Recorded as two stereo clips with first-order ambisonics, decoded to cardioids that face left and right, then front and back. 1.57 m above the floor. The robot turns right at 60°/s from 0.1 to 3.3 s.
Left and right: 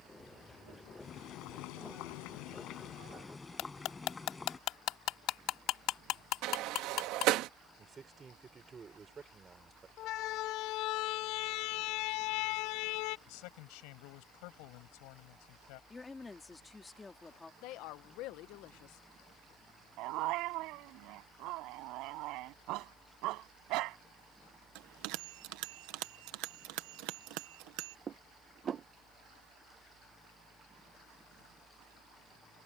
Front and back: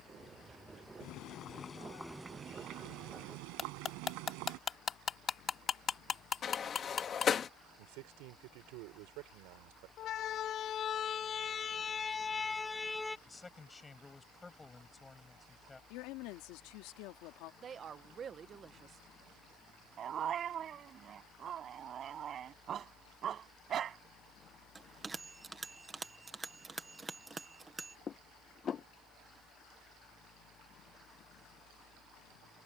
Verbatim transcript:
In sixteen fifty-two it was recognized. But the second chamber was purple in its ornaments and cap. Your Eminence is too skillful upon. They are really delicious.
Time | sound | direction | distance
1.0 | boiling | 30° left | ?
3.6 | cutlery clinking | 65° left | ?
6.4 | a sliding door | 60° right | ?
7.8 | a man speaking | 165° right | ?
10.0 | a siren | 50° left | ?
13.3 | a man speaking | 80° left | ?
15.9 | a woman speaking | 15° left | ?
17.6 | a woman speaking | 115° left | ?
20.0 | a dog barking | 120° right | ?
24.8 | a bell | 105° right | ?
28.1 | dishes clattering | 45° right | ?